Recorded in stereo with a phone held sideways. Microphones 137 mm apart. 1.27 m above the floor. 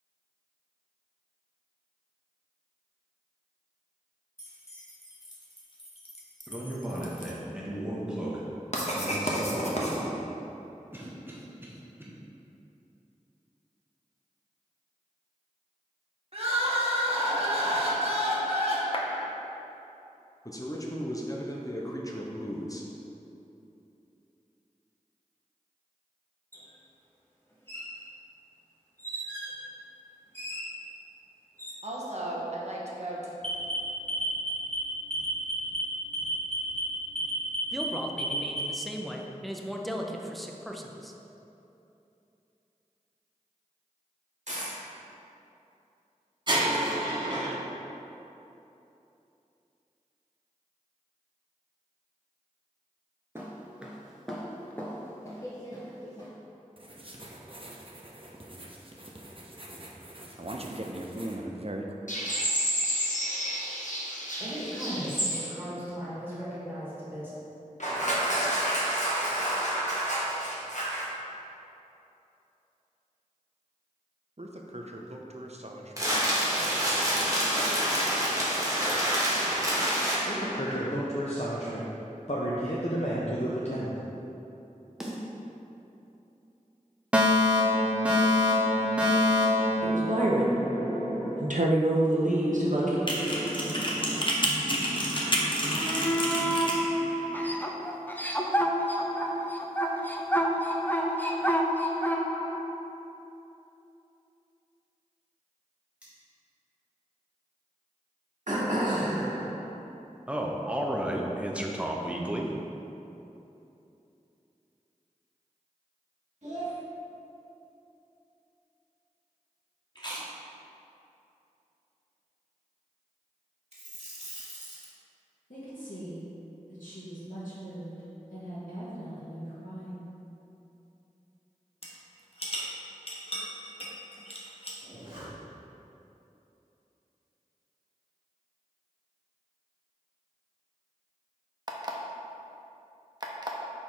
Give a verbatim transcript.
Put on your bonnet then, and your warm cloak. I'm going to go out. But Sir Richmond was evidently a creature of moods. Also, I'd like to go to... Veal broth may be made in the same way and is more delicate for sick persons. I want you to get me a room in a very... Any kindness in Carl's heart was recognized as this. Bertha Kircher looked her astonishment. Bertha Kircher looked her astonishment, but repeated the demand to the lieutenant. Turning over the leaves to Lucky. Oh, all right, answered Tom weakly. They could see that she was much moved and had evidently been crying.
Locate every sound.
4.4 s keys jangling: 15° left (ahead or behind), 1.6 m; by 7.3 s 65° left (ahead or behind), 0.7 m
6.5 s a man speaking: 5° right (ahead or behind), 0.9 m
8.7 s writing: 55° left (ahead or behind), 0.9 m
10.9 s a cough: 15° right (ahead or behind), 0.9 m
16.3 s crying: 45° right (ahead or behind), 1.0 m
18.9 s a clap: 40° left (ahead or behind), 0.5 m
20.4 s a man speaking: 25° left (ahead or behind), 0.6 m
26.5 s a squeak: 20° left (ahead or behind), 1.2 m
31.8 s a woman speaking: 55° right (ahead or behind), 1.1 m
33.4 s an alarm: 5° left (ahead or behind), 2 m
37.7 s a man speaking: centre (ahead or behind), 0.5 m
44.5 s a dropped coin: 60° right (ahead or behind), 1.6 m
46.5 s breaking glass: 35° right (ahead or behind), 1.4 m
53.4 s footsteps: 20° right (ahead or behind), 1.3 m; by 56.3 s 30° left (ahead or behind), 2 m
56.8 s writing: 40° right (ahead or behind), 0.7 m
60.4 s a man speaking: 45° right (ahead or behind), 0.6 m
62.1 s a bird: 65° left (ahead or behind), 1.0 m
64.4 s a woman speaking: 15° right (ahead or behind), 1.7 m
67.8 s crushing: 60° left (ahead or behind), 1.4 m
74.4 s a man speaking: 50° right (ahead or behind), 0.6 m
76.0 s crumpling: 25° right (ahead or behind), 1.3 m
80.2 s a man speaking: 50° left (ahead or behind), 0.6 m
85.0 s a snare drum: 5° right (ahead or behind), 0.9 m
87.1 s a fire alarm: 10° right (ahead or behind), 1.0 m
89.8 s a woman speaking: 65° right (ahead or behind), 1.1 m
93.1 s typing on a keyboard: 35° left (ahead or behind), 0.9 m
95.7 s a shout: 15° left (ahead or behind), 0.7 m
106.0 s cutlery clinking: 10° right (ahead or behind), 2 m
108.5 s throat clearing: 65° right (ahead or behind), 1.5 m
110.3 s a man speaking: 10° right (ahead or behind), 0.6 m
116.4 s a child speaking: 55° right (ahead or behind), 2.0 m
120.0 s chewing: 30° left (ahead or behind), 0.9 m
123.7 s a dropped coin: 50° right (ahead or behind), 1.8 m
125.5 s a woman speaking: 70° left (ahead or behind), 1.5 m
131.8 s a rattle: 45° left (ahead or behind), 0.9 m
134.8 s a zipper: 40° right (ahead or behind), 1.5 m
141.7 s an alarm clock: 30° right (ahead or behind), 0.6 m